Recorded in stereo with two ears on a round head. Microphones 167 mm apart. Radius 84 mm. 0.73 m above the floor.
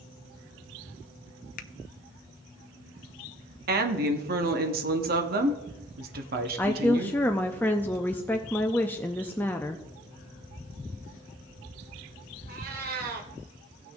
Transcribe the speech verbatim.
And the infernal insolence of them, Mister Fyshe I feel continued. sure my friends will respect my wish in this matter.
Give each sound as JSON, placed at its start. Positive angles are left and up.
{"t": 1.6, "sound": "a finger snap", "side_deg": 45, "distance_m": 0.5}
{"t": 3.7, "sound": "a woman speaking", "side_deg": -50, "distance_m": 1.2}
{"t": 6.6, "sound": "a woman speaking", "side_deg": 10, "distance_m": 0.6}
{"t": 12.5, "sound": "a cat meowing", "side_deg": -50, "distance_m": 1.3}